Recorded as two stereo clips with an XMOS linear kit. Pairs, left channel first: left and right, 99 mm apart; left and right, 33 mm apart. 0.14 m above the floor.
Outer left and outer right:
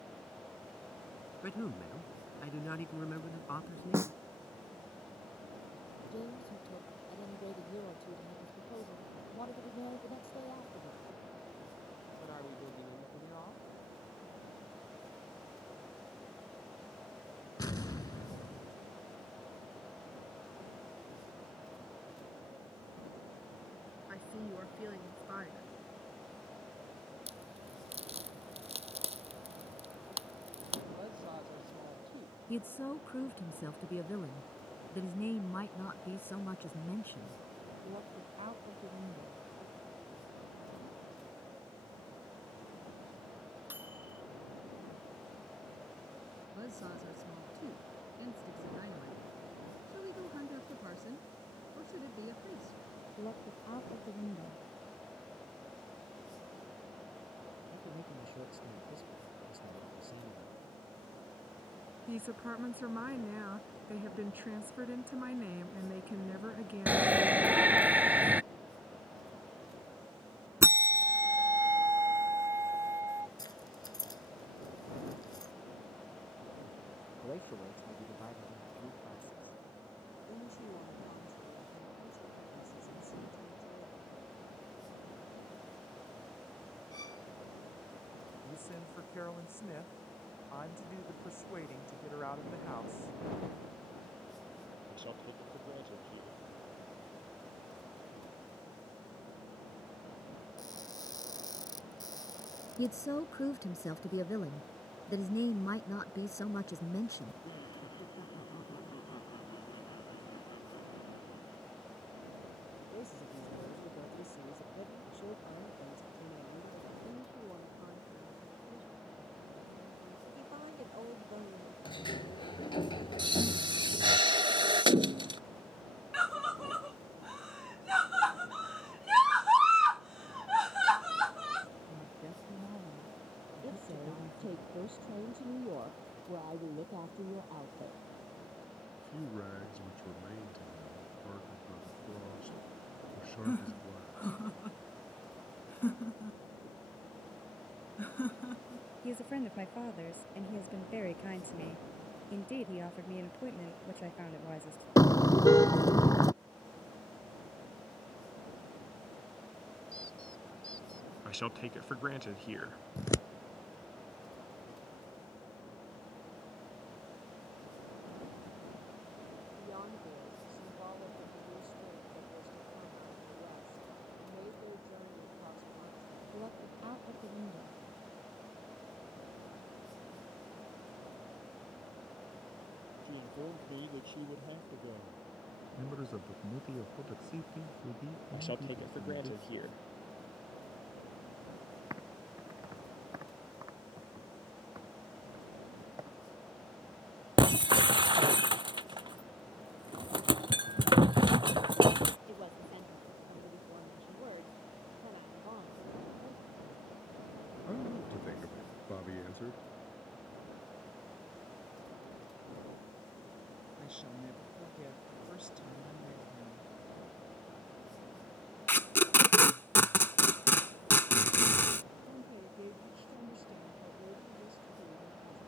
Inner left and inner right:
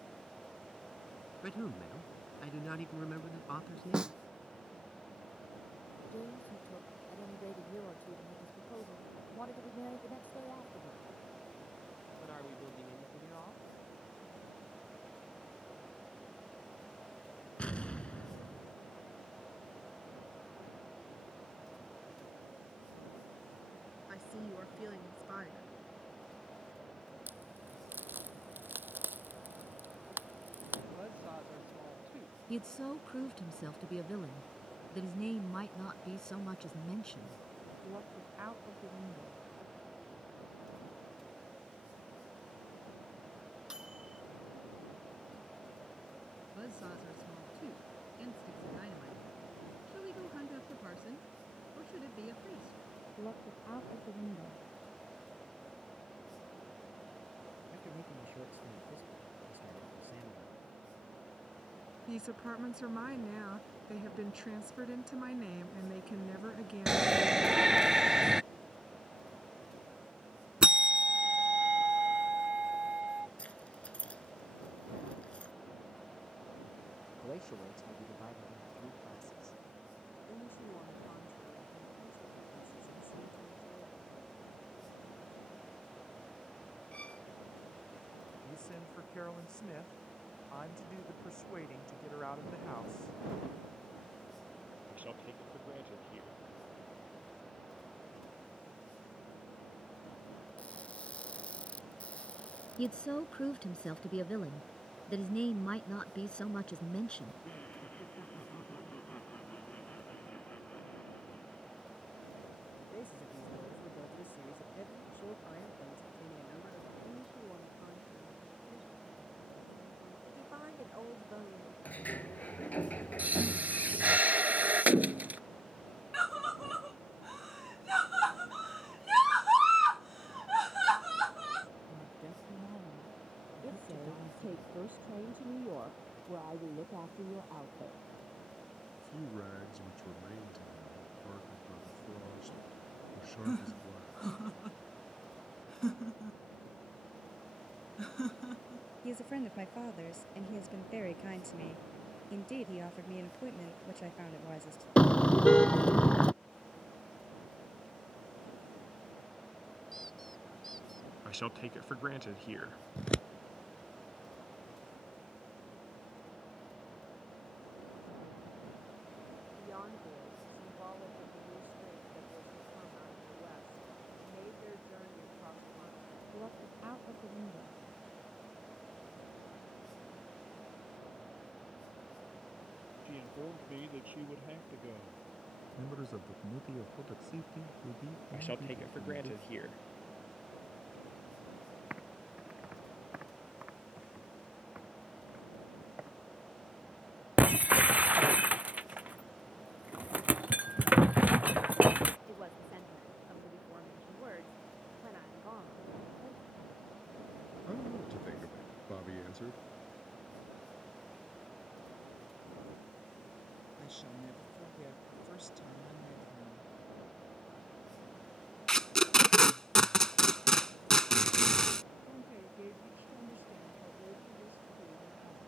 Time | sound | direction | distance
1.4 | a man speaking | 20° left (ahead or behind) | ?
3.9 | a snare drum | 25° right (ahead or behind) | ?
6.1 | a woman speaking | 60° left (ahead or behind) | ?
12.2 | a man speaking | 35° left (ahead or behind) | ?
17.6 | an explosion | 40° left (ahead or behind) | ?
24.1 | a woman speaking | 15° right (ahead or behind) | ?
27.3 | a crack | 75° right (ahead or behind) | ?
30.9 | a woman speaking | 50° right (ahead or behind) | ?
32.5 | a woman speaking | 20° left (ahead or behind) | ?
37.8 | a woman speaking | 65° right (ahead or behind) | ?
43.7 | a microwave | 20° right (ahead or behind) | ?
46.5 | a woman speaking | 35° right (ahead or behind) | ?
53.2 | a woman speaking | 45° left (ahead or behind) | ?
57.7 | a man speaking | 60° right (ahead or behind) | ?
62.1 | a woman speaking | 20° right (ahead or behind) | ?
66.9 | a shout | 15° right (ahead or behind) | ?
70.6 | a bell | 30° right (ahead or behind) | ?
73.4 | keys jangling | 40° left (ahead or behind) | ?
77.2 | a man speaking | 15° left (ahead or behind) | ?
80.3 | a woman speaking | 80° left | ?
86.9 | a violin | 40° left (ahead or behind) | ?
88.4 | a man speaking | 20° left (ahead or behind) | ?
94.9 | a man speaking | 50° right (ahead or behind) | ?
100.6 | crushing | 35° left (ahead or behind) | ?
102.8 | a woman speaking | 30° left (ahead or behind) | ?
107.4 | laughter | 45° left (ahead or behind) | ?
112.8 | a man speaking | 70° left (ahead or behind) | ?
117.0 | a woman speaking | 15° right (ahead or behind) | ?
120.3 | a woman speaking | 70° right (ahead or behind) | ?
121.8 | a sliding door | 50° left (ahead or behind) | ?
123.2 | a pop | 50° right (ahead or behind) | ?
126.1 | a scream | 5° right (ahead or behind) | ?
131.9 | a woman speaking | 10° right (ahead or behind) | ?
133.6 | a woman speaking | 60° right (ahead or behind) | ?
139.0 | a man speaking | 10° left (ahead or behind) | ?
143.4 | laughter | 20° left (ahead or behind) | ?
149.0 | a woman speaking | 15° left (ahead or behind) | ?
155.0 | a car horn | 30° left (ahead or behind) | ?
159.9 | a squeak | 10° left (ahead or behind) | ?
161.2 | a man speaking | centre (ahead or behind) | ?
163.0 | scissors | 35° left (ahead or behind) | ?
169.6 | a woman speaking | 60° right (ahead or behind) | ?
176.3 | a woman speaking | 55° right (ahead or behind) | ?
183.1 | a man speaking | 50° right (ahead or behind) | ?
185.8 | a man speaking | 5° right (ahead or behind) | ?
188.3 | a man speaking | 50° left (ahead or behind) | ?
191.9 | typing on a keyboard | 35° right (ahead or behind) | ?
197.4 | breaking glass | 50° right (ahead or behind) | ?
202.3 | a woman speaking | 70° right (ahead or behind) | ?
207.7 | a man speaking | 20° left (ahead or behind) | ?
213.8 | a woman speaking | 10° right (ahead or behind) | ?
218.7 | tape being pulled | 20° left (ahead or behind) | ?
222.1 | a woman speaking | 60° right (ahead or behind) | ?